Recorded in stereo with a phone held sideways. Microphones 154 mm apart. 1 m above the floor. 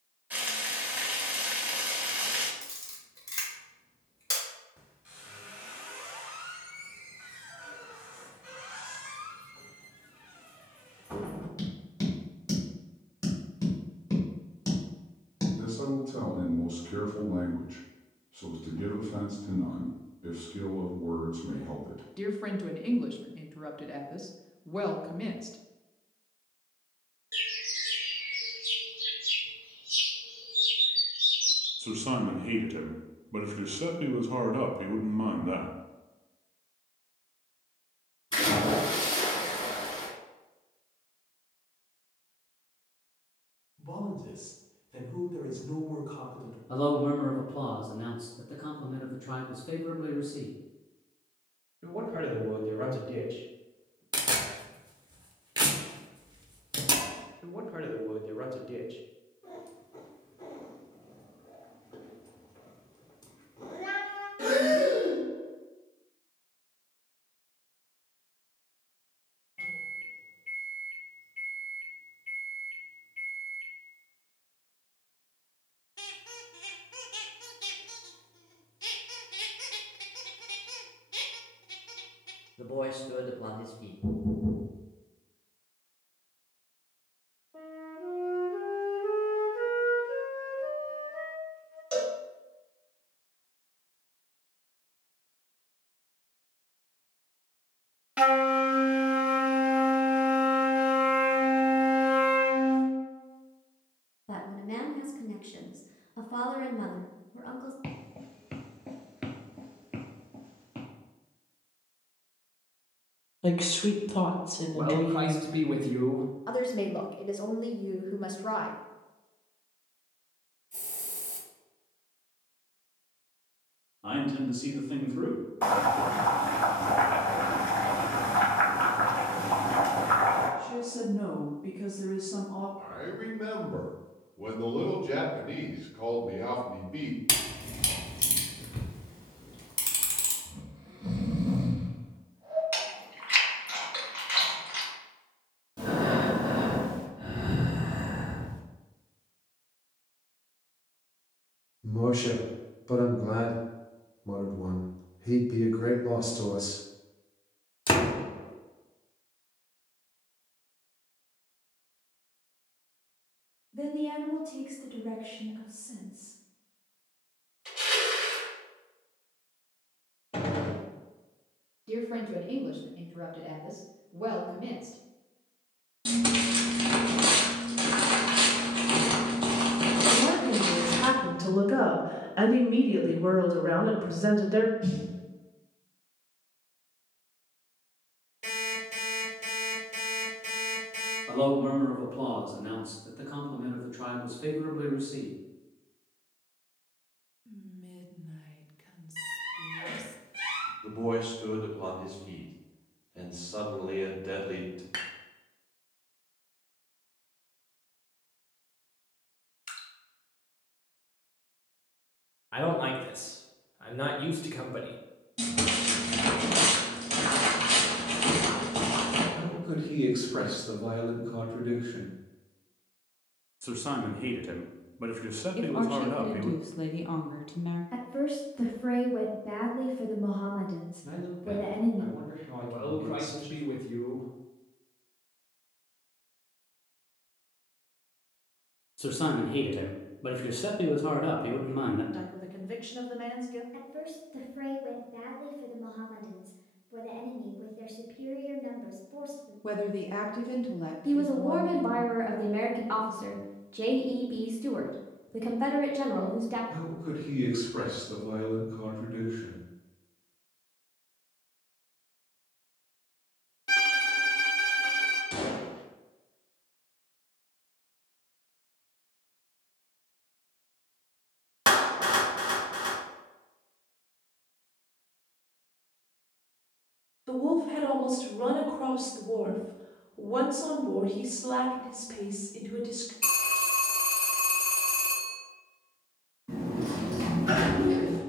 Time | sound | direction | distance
0.3 | frying | 10° right (ahead or behind) | 0.7 m
2.6 | a camera shutter | 25° left (ahead or behind) | 1.3 m
4.8 | a squeak | 10° right (ahead or behind) | 1.3 m
11.6 | tapping | 20° left (ahead or behind) | 1.4 m
15.6 | a man speaking | 55° right (ahead or behind) | 1.5 m
22.2 | a woman speaking | 5° left (ahead or behind) | 0.7 m
27.3 | a bird | 15° right (ahead or behind) | 1.2 m
31.8 | a man speaking | 45° right (ahead or behind) | 0.6 m
38.3 | a splash | 30° left (ahead or behind) | 2 m
43.8 | a woman speaking | 30° left (ahead or behind) | 2 m
46.7 | a man speaking | 50° left (ahead or behind) | 1.2 m
51.8 | a man speaking | 75° right (ahead or behind) | 1.7 m
54.1 | tearing paper | 30° right (ahead or behind) | 0.8 m
57.4 | a man speaking | centre (ahead or behind) | 0.9 m
59.4 | a cat meowing | 25° left (ahead or behind) | 1.1 m
64.4 | breathing | 60° right (ahead or behind) | 1.3 m
69.6 | a microwave | 10° right (ahead or behind) | 1.7 m
76.0 | a squeak | 25° left (ahead or behind) | 0.7 m
82.6 | a man speaking | 70° left (ahead or behind) | 0.5 m
84.0 | knocking | 30° left (ahead or behind) | 2 m
87.5 | a flute | 5° right (ahead or behind) | 2 m
91.9 | a cowbell | 5° left (ahead or behind) | 1.0 m
98.2 | a flute | 10° right (ahead or behind) | 0.5 m
104.3 | a woman speaking | 55° left (ahead or behind) | 1.0 m
107.8 | footsteps | 10° left (ahead or behind) | 1.2 m
113.4 | a woman speaking | 40° left (ahead or behind) | 0.7 m
114.8 | a man speaking | 30° right (ahead or behind) | 0.7 m
116.5 | a woman speaking | 30° left (ahead or behind) | 0.6 m
120.7 | a hiss | 55° right (ahead or behind) | 0.8 m
124.0 | a man speaking | 35° right (ahead or behind) | 2.0 m
125.6 | boiling | 15° left (ahead or behind) | 2 m
130.6 | a woman speaking | centre (ahead or behind) | 1.0 m
132.8 | a man speaking | 5° left (ahead or behind) | 2.0 m
137.3 | a camera shutter | 30° left (ahead or behind) | 1.2 m
140.4 | snoring | 25° right (ahead or behind) | 1.0 m
142.7 | chewing | 15° right (ahead or behind) | 2.0 m
145.8 | breathing | 30° right (ahead or behind) | 1.0 m
151.8 | a man speaking | 20° left (ahead or behind) | 1.0 m
157.9 | a door slam | 30° left (ahead or behind) | 0.9 m
163.7 | a woman speaking | 10° left (ahead or behind) | 1.8 m
167.7 | crushing | 5° right (ahead or behind) | 1.9 m
170.3 | a gunshot | 40° left (ahead or behind) | 0.8 m
171.9 | a woman speaking | 40° right (ahead or behind) | 1.1 m
176.1 | tearing paper | 30° right (ahead or behind) | 0.8 m
180.1 | a woman speaking | 20° right (ahead or behind) | 1.1 m
184.8 | a snare drum | 60° right (ahead or behind) | 1.7 m
188.4 | an alarm clock | 50° right (ahead or behind) | 2 m
191.3 | a man speaking | 15° right (ahead or behind) | 2 m
197.4 | whispering | 5° left (ahead or behind) | 0.6 m
199.2 | a squeak | 35° right (ahead or behind) | 1.0 m
200.8 | a man speaking | 10° right (ahead or behind) | 2 m
204.9 | dishes clattering | 25° right (ahead or behind) | 0.8 m
209.7 | dripping | 55° left (ahead or behind) | 0.9 m
212.5 | a man speaking | 15° left (ahead or behind) | 0.7 m
215.4 | tearing paper | 45° right (ahead or behind) | 1.0 m
219.3 | a man speaking | 30° right (ahead or behind) | 1.0 m
223.6 | a man speaking | 15° right (ahead or behind) | 0.6 m
225.6 | a woman speaking | 40° left (ahead or behind) | 0.5 m
227.9 | a woman speaking | 10° left (ahead or behind) | 0.7 m
231.0 | a man speaking | 50° right (ahead or behind) | 1.6 m
232.7 | a man speaking | 60° left (ahead or behind) | 0.6 m
239.0 | a man speaking | 40° left (ahead or behind) | 0.5 m
242.1 | a woman speaking | 10° left (ahead or behind) | 0.7 m
243.7 | a woman speaking | 75° right (ahead or behind) | 1.3 m
249.6 | a woman speaking | 30° left (ahead or behind) | 0.5 m
251.1 | a woman speaking | 15° right (ahead or behind) | 1.1 m
256.7 | a man speaking | 70° right (ahead or behind) | 1.7 m
263.7 | a violin | 25° left (ahead or behind) | 0.7 m
265.3 | a gunshot | 35° left (ahead or behind) | 0.5 m
271.7 | a clap | 30° right (ahead or behind) | 1.3 m
277.3 | a woman speaking | 5° left (ahead or behind) | 2.0 m
283.2 | a phone ringing | 70° right (ahead or behind) | 1.8 m
286.5 | a sliding door | 25° right (ahead or behind) | 2.0 m